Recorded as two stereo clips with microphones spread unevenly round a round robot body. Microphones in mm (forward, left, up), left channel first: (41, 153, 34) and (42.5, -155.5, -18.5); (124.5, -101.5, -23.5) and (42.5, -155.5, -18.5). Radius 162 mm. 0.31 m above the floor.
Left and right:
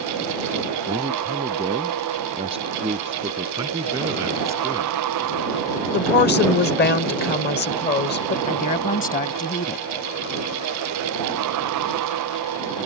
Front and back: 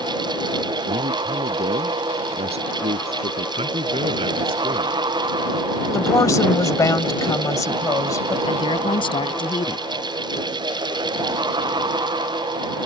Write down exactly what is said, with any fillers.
Any time of day? asked Ruth with a twinkle barely restrained. The parson was bound to come, I suppose, but they thereupon started to heat it.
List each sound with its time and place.
0.9 s a man speaking: 165° right
3.6 s a man speaking: 165° right
5.9 s a woman speaking: 40° left
8.4 s a woman speaking: 25° left